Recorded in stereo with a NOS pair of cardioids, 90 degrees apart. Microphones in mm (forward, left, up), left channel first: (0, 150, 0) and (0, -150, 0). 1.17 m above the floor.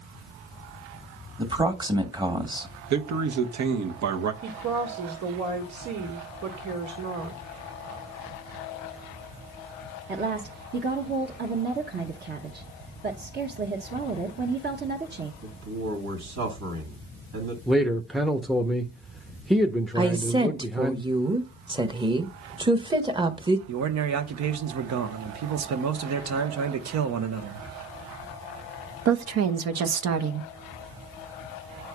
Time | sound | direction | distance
1.4 | a man speaking | 15° right | 1.4 m
2.9 | a man speaking | 70° right | 1.2 m
4.4 | a woman speaking | 70° right | 1.7 m
10.1 | a woman speaking | 35° right | 1.1 m
15.4 | a man speaking | 65° right | 2.0 m
17.7 | a man speaking | straight ahead | 0.7 m
19.9 | a woman speaking | 15° right | 1.1 m
23.7 | a man speaking | 65° right | 1.1 m
29.1 | a woman speaking | 55° right | 0.9 m